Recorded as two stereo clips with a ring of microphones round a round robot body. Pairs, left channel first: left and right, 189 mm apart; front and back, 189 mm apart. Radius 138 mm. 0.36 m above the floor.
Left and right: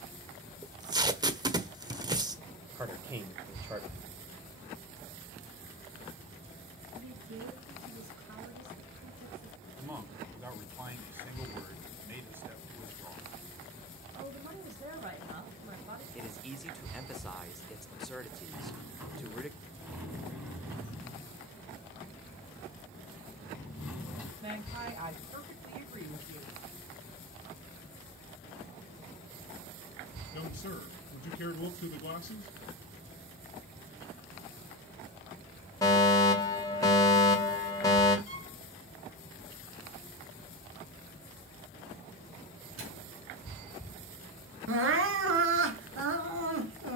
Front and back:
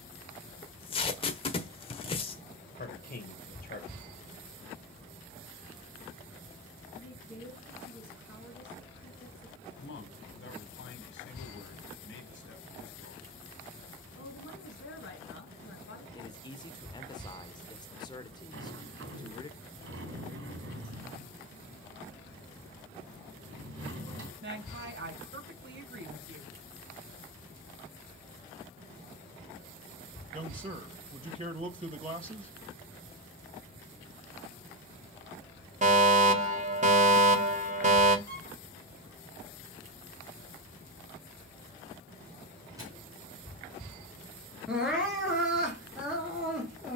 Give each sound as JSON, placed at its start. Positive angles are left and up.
{"t": 0.6, "sound": "tape being pulled", "azimuth_deg": -35, "distance_m": 1.5}
{"t": 2.8, "sound": "a man speaking", "azimuth_deg": -20, "distance_m": 1.8}
{"t": 7.0, "sound": "a woman speaking", "azimuth_deg": -95, "distance_m": 5.5}
{"t": 9.8, "sound": "a man speaking", "azimuth_deg": -10, "distance_m": 3.0}
{"t": 14.2, "sound": "a woman speaking", "azimuth_deg": -35, "distance_m": 3.0}
{"t": 16.1, "sound": "a man speaking", "azimuth_deg": 5, "distance_m": 1.4}
{"t": 18.5, "sound": "a sliding door", "azimuth_deg": -170, "distance_m": 3.5}
{"t": 24.4, "sound": "a woman speaking", "azimuth_deg": -150, "distance_m": 3.0}
{"t": 30.3, "sound": "a man speaking", "azimuth_deg": 125, "distance_m": 2.0}
{"t": 35.8, "sound": "a fire alarm", "azimuth_deg": 155, "distance_m": 3.0}
{"t": 38.3, "sound": "a violin", "azimuth_deg": -80, "distance_m": 5.5}
{"t": 42.8, "sound": "a microwave", "azimuth_deg": -105, "distance_m": 4.5}
{"t": 44.7, "sound": "crying", "azimuth_deg": -90, "distance_m": 2.0}